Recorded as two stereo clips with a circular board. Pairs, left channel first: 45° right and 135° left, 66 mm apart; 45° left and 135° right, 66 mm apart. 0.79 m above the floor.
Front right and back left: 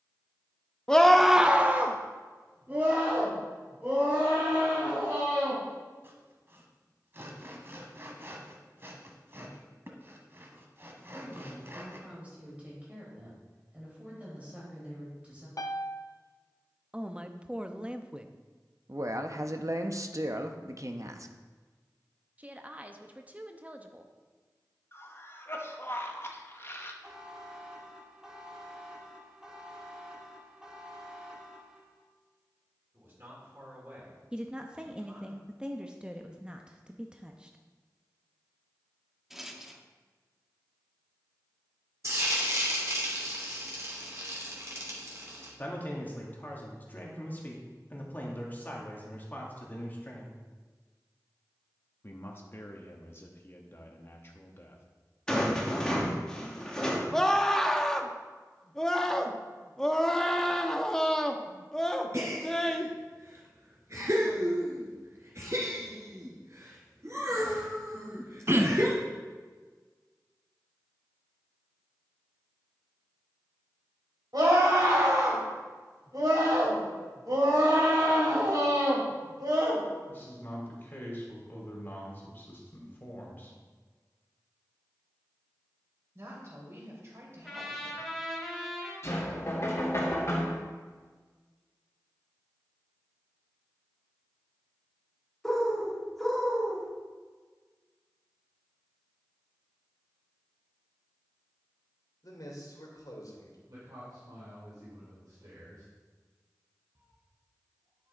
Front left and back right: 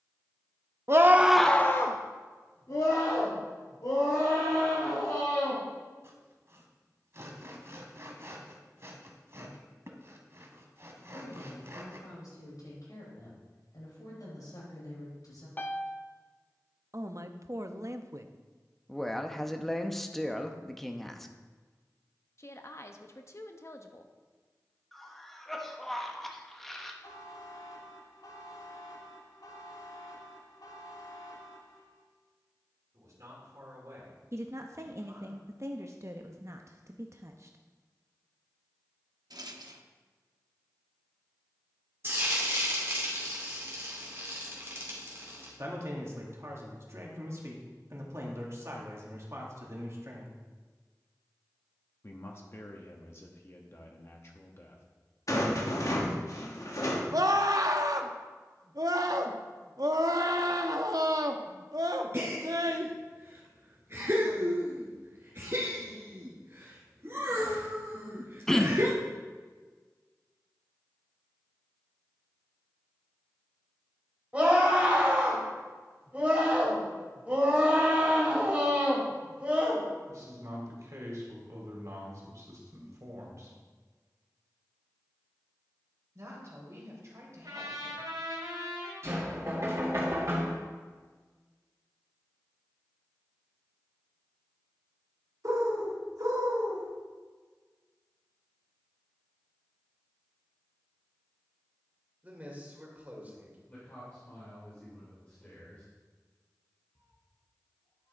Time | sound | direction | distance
0.9 | a scream | 120° right | 0.7 m
6.0 | sawing | 175° right | 1.2 m
11.0 | a woman speaking | 65° left | 4.5 m
15.6 | a piano | 15° right | 0.6 m
16.9 | a man speaking | 155° right | 0.6 m
18.9 | a man speaking | 130° left | 0.7 m
22.4 | a woman speaking | 75° left | 0.7 m
24.9 | a cough | 40° right | 1.1 m
27.0 | a buzzer | 55° left | 1.3 m
32.9 | a man speaking | 170° right | 3 m
34.3 | a woman speaking | 150° right | 0.6 m
39.3 | a rattle | 140° right | 0.7 m
42.0 | frying | 175° left | 2.5 m
45.6 | a man speaking | 105° right | 1.8 m
52.0 | a man speaking | 5° left | 1.0 m
55.3 | a rattle | 30° left | 1.4 m
57.1 | a scream | 125° right | 0.9 m
62.1 | a gasp | 175° left | 2 m
68.5 | throat clearing | 125° left | 0.8 m
74.3 | a scream | 155° left | 3.5 m
80.1 | a man speaking | 105° right | 2.5 m
86.2 | a woman speaking | straight behind | 3 m
87.5 | a trumpet | 135° right | 2.5 m
89.0 | knocking | 90° right | 1.9 m
95.4 | a bird | 130° right | 2 m
102.2 | a man speaking | 70° right | 2 m
103.7 | a man speaking | 110° left | 3 m
107.0 | a cat meowing | 75° left | 3 m